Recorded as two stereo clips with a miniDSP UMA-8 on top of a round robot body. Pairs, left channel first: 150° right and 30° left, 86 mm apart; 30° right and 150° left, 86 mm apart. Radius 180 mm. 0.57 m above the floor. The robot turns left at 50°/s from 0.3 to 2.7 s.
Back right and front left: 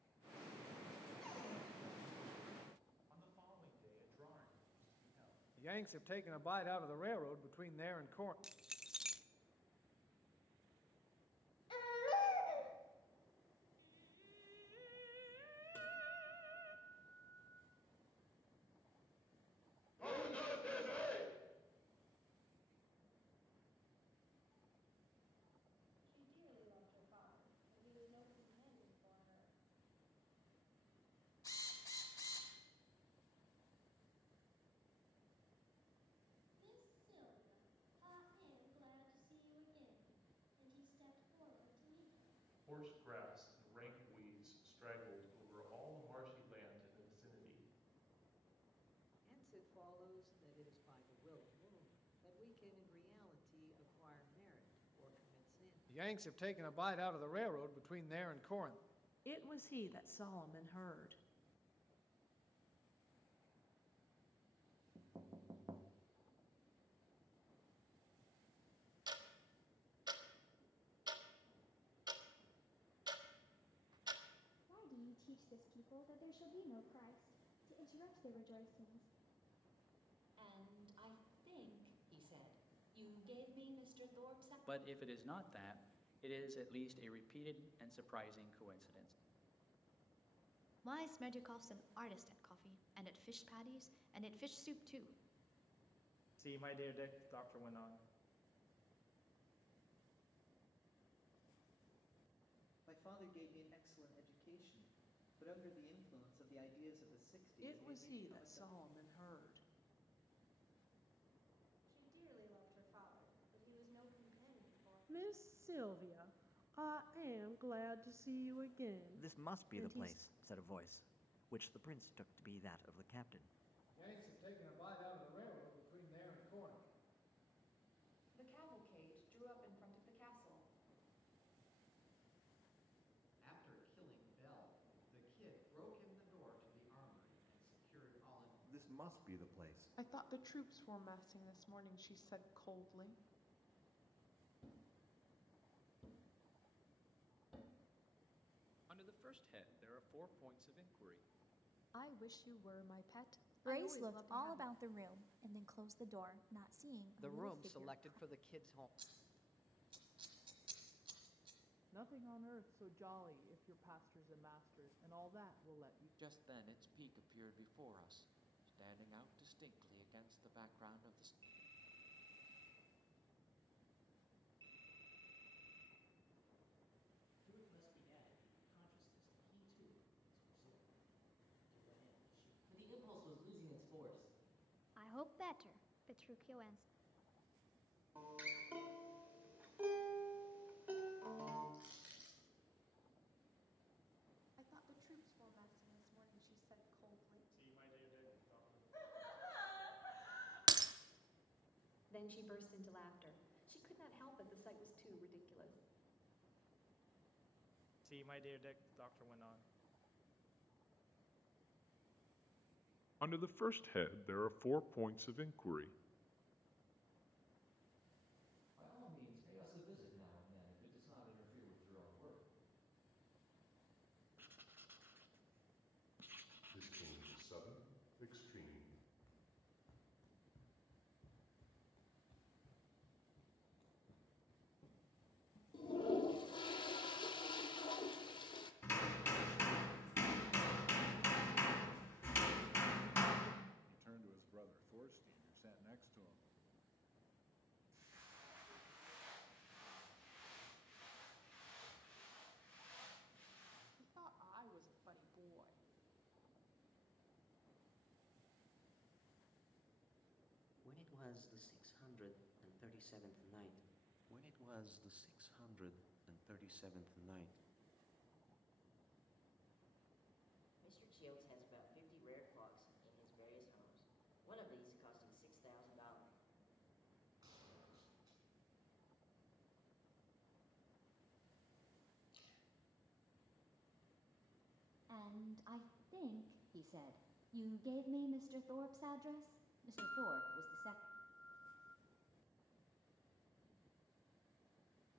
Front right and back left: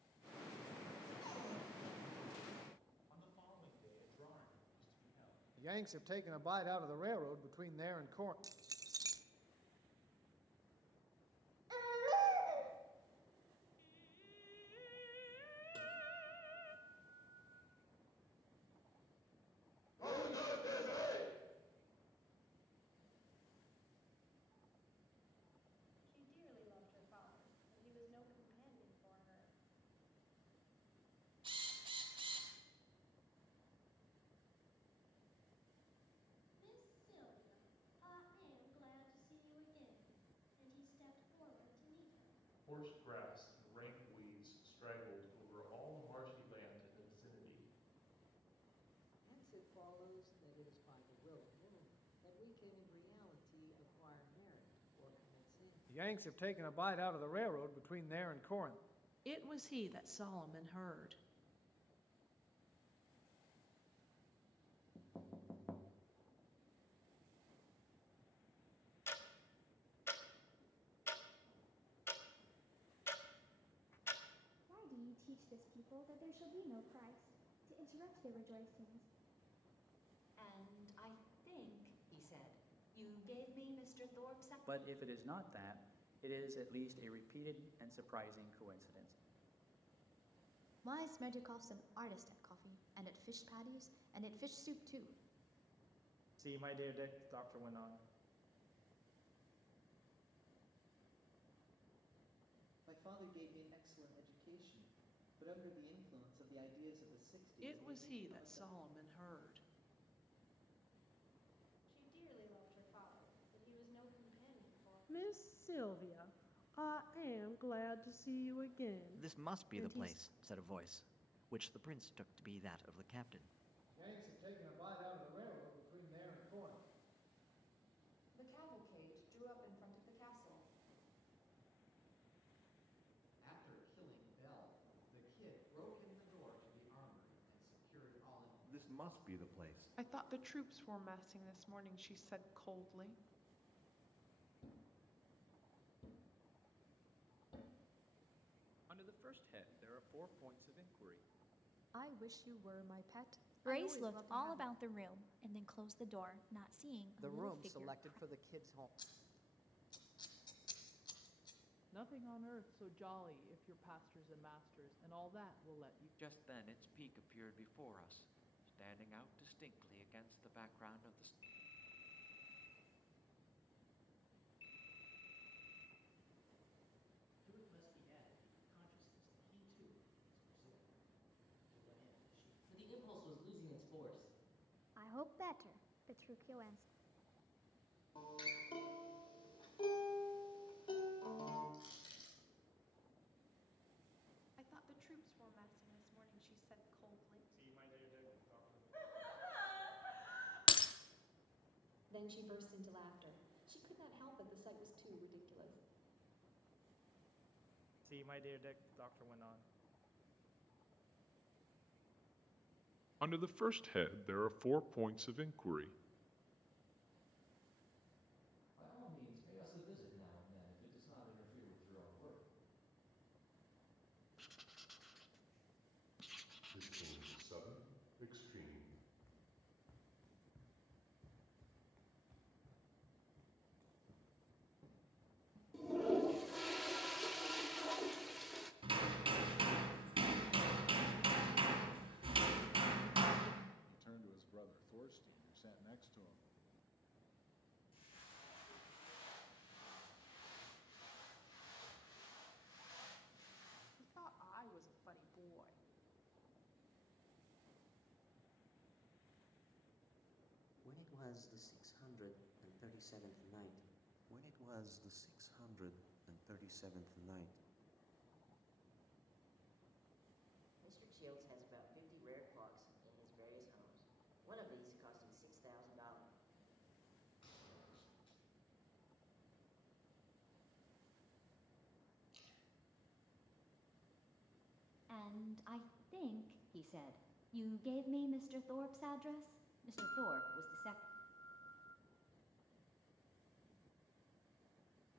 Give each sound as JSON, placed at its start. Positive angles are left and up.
{"t": 1.2, "sound": "a cupboard door", "azimuth_deg": -65, "distance_m": 6.5}
{"t": 3.1, "sound": "a man speaking", "azimuth_deg": -35, "distance_m": 4.5}
{"t": 5.6, "sound": "a man speaking", "azimuth_deg": 155, "distance_m": 0.9}
{"t": 8.4, "sound": "keys jangling", "azimuth_deg": 110, "distance_m": 0.5}
{"t": 11.7, "sound": "a baby crying", "azimuth_deg": -170, "distance_m": 2.5}
{"t": 13.8, "sound": "singing", "azimuth_deg": 10, "distance_m": 1.4}
{"t": 15.8, "sound": "a guitar", "azimuth_deg": 140, "distance_m": 1.9}
{"t": 20.0, "sound": "a shout", "azimuth_deg": -75, "distance_m": 3.5}
{"t": 26.1, "sound": "a woman speaking", "azimuth_deg": 45, "distance_m": 3.5}
{"t": 31.4, "sound": "a drill", "azimuth_deg": 165, "distance_m": 5.5}
{"t": 36.6, "sound": "a woman speaking", "azimuth_deg": 0, "distance_m": 6.0}
{"t": 42.7, "sound": "a man speaking", "azimuth_deg": -50, "distance_m": 6.0}
{"t": 49.2, "sound": "a man speaking", "azimuth_deg": -60, "distance_m": 2.0}
{"t": 55.9, "sound": "a man speaking", "azimuth_deg": -70, "distance_m": 0.9}
{"t": 59.2, "sound": "a woman speaking", "azimuth_deg": -130, "distance_m": 1.2}
{"t": 65.0, "sound": "knocking", "azimuth_deg": 40, "distance_m": 1.1}
{"t": 69.1, "sound": "ticking", "azimuth_deg": 25, "distance_m": 1.6}
{"t": 74.7, "sound": "a woman speaking", "azimuth_deg": -160, "distance_m": 1.5}
{"t": 80.4, "sound": "a woman speaking", "azimuth_deg": 25, "distance_m": 3.0}
{"t": 84.7, "sound": "a man speaking", "azimuth_deg": 130, "distance_m": 1.5}
{"t": 90.8, "sound": "a woman speaking", "azimuth_deg": 115, "distance_m": 1.5}
{"t": 96.4, "sound": "a man speaking", "azimuth_deg": 165, "distance_m": 1.3}
{"t": 102.9, "sound": "a man speaking", "azimuth_deg": 155, "distance_m": 2.0}
{"t": 107.6, "sound": "a woman speaking", "azimuth_deg": -110, "distance_m": 1.5}
{"t": 111.9, "sound": "a woman speaking", "azimuth_deg": -20, "distance_m": 4.0}
{"t": 115.1, "sound": "a woman speaking", "azimuth_deg": 0, "distance_m": 0.8}
{"t": 119.2, "sound": "a man speaking", "azimuth_deg": -140, "distance_m": 0.6}
{"t": 123.9, "sound": "a man speaking", "azimuth_deg": -175, "distance_m": 3.0}
{"t": 128.3, "sound": "a woman speaking", "azimuth_deg": -75, "distance_m": 4.0}
{"t": 133.4, "sound": "a man speaking", "azimuth_deg": -70, "distance_m": 7.0}
{"t": 138.6, "sound": "a man speaking", "azimuth_deg": 85, "distance_m": 1.1}
{"t": 140.0, "sound": "a woman speaking", "azimuth_deg": -125, "distance_m": 1.2}
{"t": 144.6, "sound": "a thud", "azimuth_deg": -60, "distance_m": 2.0}
{"t": 148.9, "sound": "a man speaking", "azimuth_deg": 105, "distance_m": 1.3}
{"t": 151.9, "sound": "a woman speaking", "azimuth_deg": -175, "distance_m": 0.8}
{"t": 153.7, "sound": "a woman speaking", "azimuth_deg": 70, "distance_m": 0.8}
{"t": 157.2, "sound": "a man speaking", "azimuth_deg": 135, "distance_m": 0.7}
{"t": 159.0, "sound": "scissors", "azimuth_deg": 5, "distance_m": 1.3}
{"t": 161.9, "sound": "a woman speaking", "azimuth_deg": 75, "distance_m": 0.7}
{"t": 166.2, "sound": "a man speaking", "azimuth_deg": 40, "distance_m": 1.0}
{"t": 171.4, "sound": "a phone ringing", "azimuth_deg": 0, "distance_m": 6.0}
{"t": 177.4, "sound": "a man speaking", "azimuth_deg": -105, "distance_m": 8.0}
{"t": 182.7, "sound": "a man speaking", "azimuth_deg": -35, "distance_m": 6.5}
{"t": 185.0, "sound": "a woman speaking", "azimuth_deg": 110, "distance_m": 0.7}
{"t": 188.2, "sound": "a guitar", "azimuth_deg": -40, "distance_m": 3.0}
{"t": 191.7, "sound": "crushing", "azimuth_deg": -40, "distance_m": 5.5}
{"t": 194.6, "sound": "a woman speaking", "azimuth_deg": 65, "distance_m": 2.5}
{"t": 197.5, "sound": "a man speaking", "azimuth_deg": -135, "distance_m": 5.0}
{"t": 198.9, "sound": "laughter", "azimuth_deg": -95, "distance_m": 5.0}
{"t": 200.7, "sound": "breaking glass", "azimuth_deg": -10, "distance_m": 0.6}
{"t": 202.1, "sound": "a woman speaking", "azimuth_deg": 135, "distance_m": 3.0}
{"t": 208.1, "sound": "a man speaking", "azimuth_deg": 110, "distance_m": 0.8}
{"t": 213.2, "sound": "a man speaking", "azimuth_deg": -145, "distance_m": 0.6}
{"t": 218.8, "sound": "a man speaking", "azimuth_deg": -35, "distance_m": 7.0}
{"t": 224.4, "sound": "writing", "azimuth_deg": 65, "distance_m": 1.4}
{"t": 226.7, "sound": "a man speaking", "azimuth_deg": 180, "distance_m": 3.5}
{"t": 228.9, "sound": "running footsteps", "azimuth_deg": -85, "distance_m": 3.0}
{"t": 235.7, "sound": "a toilet flushing", "azimuth_deg": -120, "distance_m": 0.7}
{"t": 238.8, "sound": "hammering", "azimuth_deg": 150, "distance_m": 3.5}
{"t": 243.9, "sound": "a man speaking", "azimuth_deg": -20, "distance_m": 1.1}
{"t": 247.9, "sound": "footsteps", "azimuth_deg": -30, "distance_m": 2.5}
{"t": 254.0, "sound": "a woman speaking", "azimuth_deg": 15, "distance_m": 1.5}
{"t": 260.8, "sound": "a man speaking", "azimuth_deg": -75, "distance_m": 1.9}
{"t": 264.3, "sound": "a man speaking", "azimuth_deg": 105, "distance_m": 1.2}
{"t": 270.8, "sound": "a man speaking", "azimuth_deg": -165, "distance_m": 3.0}
{"t": 277.4, "sound": "a gunshot", "azimuth_deg": -15, "distance_m": 7.5}
{"t": 282.3, "sound": "a splash", "azimuth_deg": -125, "distance_m": 3.5}
{"t": 285.1, "sound": "a woman speaking", "azimuth_deg": 65, "distance_m": 1.1}
{"t": 290.0, "sound": "a guitar", "azimuth_deg": -80, "distance_m": 0.8}